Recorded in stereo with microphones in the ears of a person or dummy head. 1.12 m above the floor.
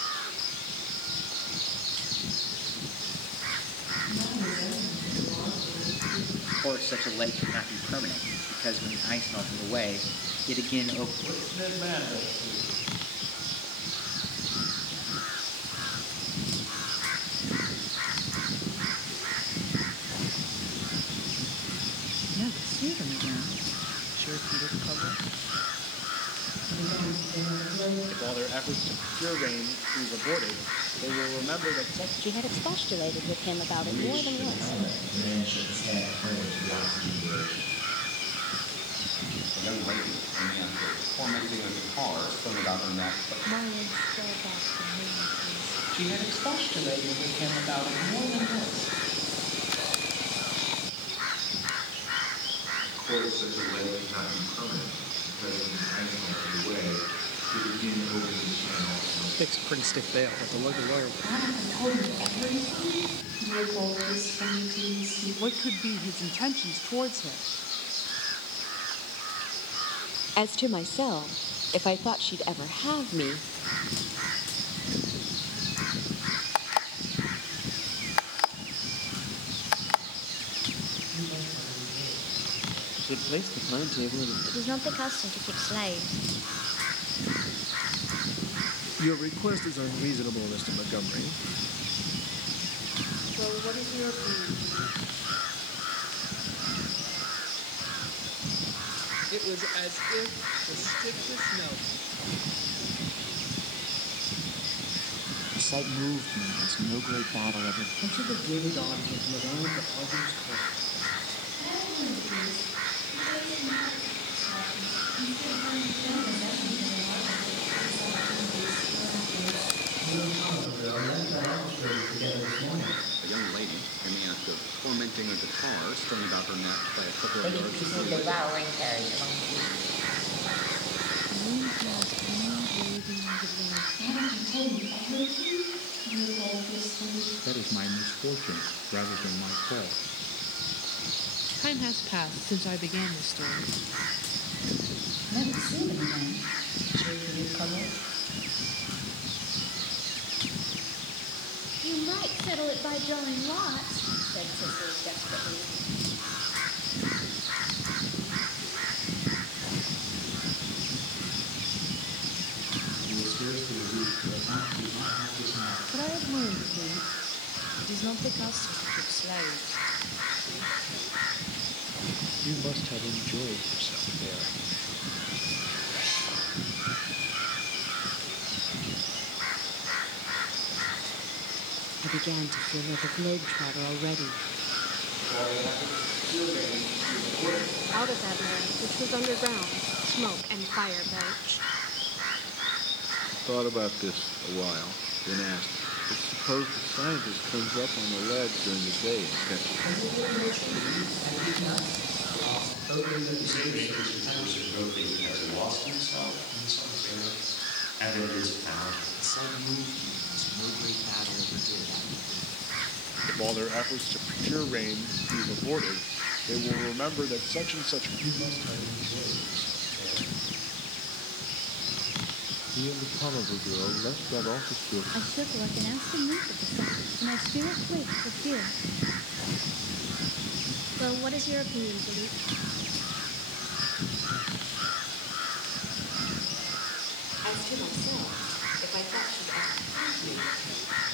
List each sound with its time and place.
4.1 s a woman speaking: 30° left (ahead or behind), 9.5 m
6.4 s a man speaking: 10° left (ahead or behind), 2 m
11.2 s a man speaking: 15° right (ahead or behind), 7 m
22.4 s a woman speaking: 10° right (ahead or behind), 0.8 m
26.7 s a woman speaking: 40° right (ahead or behind), 6 m
28.1 s a man speaking: 5° left (ahead or behind), 1.6 m
32.2 s a woman speaking: 25° left (ahead or behind), 0.6 m
33.8 s a man speaking: 30° right (ahead or behind), 9.5 m
39.6 s a man speaking: 20° left (ahead or behind), 5 m
43.5 s a woman speaking: 40° right (ahead or behind), 1.1 m
45.9 s a woman speaking: 5° left (ahead or behind), 6.5 m
52.8 s a man speaking: 10° right (ahead or behind), 9 m
59.4 s a man speaking: 75° right (ahead or behind), 0.5 m
61.2 s a woman speaking: 10° right (ahead or behind), 6.5 m
65.4 s a woman speaking: 10° left (ahead or behind), 0.6 m
70.4 s a woman speaking: 20° left (ahead or behind), 0.5 m
76.5 s an alarm clock: 65° left (ahead or behind), 0.5 m
81.1 s a man speaking: 55° right (ahead or behind), 5 m
83.0 s a man speaking: 25° left (ahead or behind), 1.2 m
84.4 s a woman speaking: centre (ahead or behind), 0.7 m
89.0 s a man speaking: 50° left (ahead or behind), 0.5 m
93.4 s a woman speaking: 45° left (ahead or behind), 2.5 m
99.3 s a woman speaking: 35° right (ahead or behind), 1.0 m
105.5 s a man speaking: 25° right (ahead or behind), 0.8 m
108.0 s a man speaking: 15° left (ahead or behind), 2.5 m
111.6 s a woman speaking: 35° right (ahead or behind), 8.5 m
116.0 s a woman speaking: 40° right (ahead or behind), 7.5 m
120.0 s a man speaking: 65° right (ahead or behind), 7 m
123.2 s a man speaking: 65° right (ahead or behind), 1.6 m
127.4 s a woman speaking: 5° right (ahead or behind), 4.5 m
131.3 s a woman speaking: 40° right (ahead or behind), 0.8 m
134.0 s a woman speaking: 30° left (ahead or behind), 6.5 m
137.4 s a man speaking: 55° left (ahead or behind), 1.2 m
141.6 s a woman speaking: 50° left (ahead or behind), 0.6 m
145.3 s a woman speaking: 20° right (ahead or behind), 5.5 m
151.8 s a woman speaking: 30° left (ahead or behind), 2.5 m
163.0 s a man speaking: 35° right (ahead or behind), 7.5 m
165.9 s a woman speaking: 5° right (ahead or behind), 1.0 m
167.8 s a woman speaking: 65° left (ahead or behind), 1.2 m
172.4 s a man speaking: 5° left (ahead or behind), 1.3 m
175.7 s a zipper: 20° left (ahead or behind), 9 m
182.0 s a woman speaking: 40° right (ahead or behind), 0.6 m
185.2 s a man speaking: 25° right (ahead or behind), 9.5 m
187.9 s a woman speaking: 10° right (ahead or behind), 0.7 m
193.3 s a man speaking: 5° right (ahead or behind), 0.6 m
199.8 s a man speaking: 85° right, 7 m
203.4 s a man speaking: 55° left (ahead or behind), 8.5 m
209.2 s a man speaking: 75° left (ahead or behind), 3 m
213.3 s a man speaking: 5° left (ahead or behind), 0.8 m
218.2 s a man speaking: 55° right (ahead or behind), 4.5 m
222.8 s a man speaking: 35° left (ahead or behind), 0.9 m
225.1 s a woman speaking: 40° right (ahead or behind), 0.7 m
231.0 s a woman speaking: 50° right (ahead or behind), 1.0 m
237.4 s a woman speaking: 80° left, 4 m